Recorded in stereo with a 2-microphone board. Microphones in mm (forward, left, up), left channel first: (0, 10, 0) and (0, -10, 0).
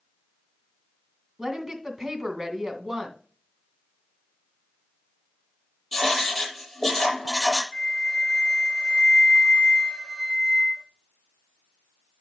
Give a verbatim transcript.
Let him get the paper ready at once.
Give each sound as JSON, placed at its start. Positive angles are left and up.
{"t": 1.4, "sound": "a woman speaking", "side_deg": -25, "distance_m": 2.0}
{"t": 5.9, "sound": "writing", "side_deg": 0, "distance_m": 6.5}
{"t": 7.7, "sound": "a flute", "side_deg": 10, "distance_m": 3.5}